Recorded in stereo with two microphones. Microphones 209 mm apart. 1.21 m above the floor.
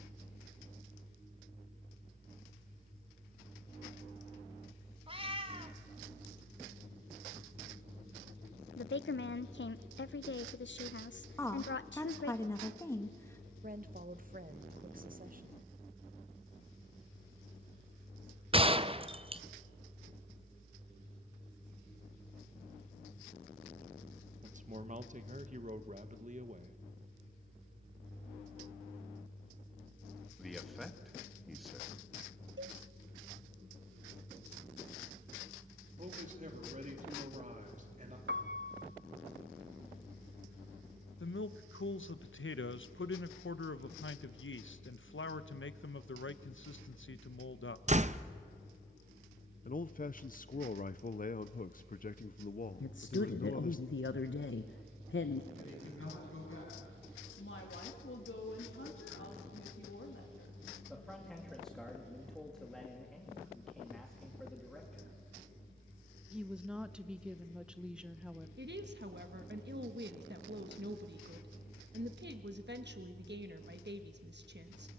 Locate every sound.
5.1 s a cat meowing: 25° right (ahead or behind), 1.2 m
8.8 s a woman speaking: 60° left (ahead or behind), 0.7 m
11.4 s a woman speaking: 15° left (ahead or behind), 1.2 m
13.6 s a woman speaking: 40° right (ahead or behind), 0.8 m
18.5 s a gunshot: 25° right (ahead or behind), 0.6 m
24.4 s a man speaking: 35° right (ahead or behind), 1.1 m
30.4 s a man speaking: centre (ahead or behind), 1.5 m
32.6 s a cowbell: 70° right (ahead or behind), 0.6 m
36.0 s a man speaking: 35° right (ahead or behind), 3 m
38.3 s a piano: 55° right (ahead or behind), 0.7 m
41.2 s a man speaking: 70° left (ahead or behind), 0.8 m
47.9 s a door slam: 35° right (ahead or behind), 0.6 m
49.6 s a man speaking: 40° left (ahead or behind), 0.5 m
52.8 s a woman speaking: 65° left (ahead or behind), 0.7 m
55.5 s a man speaking: 80° left, 9 m
57.4 s a woman speaking: 65° left (ahead or behind), 2 m
60.9 s a man speaking: centre (ahead or behind), 2.5 m
66.3 s a woman speaking: 5° right (ahead or behind), 1.0 m
68.6 s a woman speaking: 55° right (ahead or behind), 1.2 m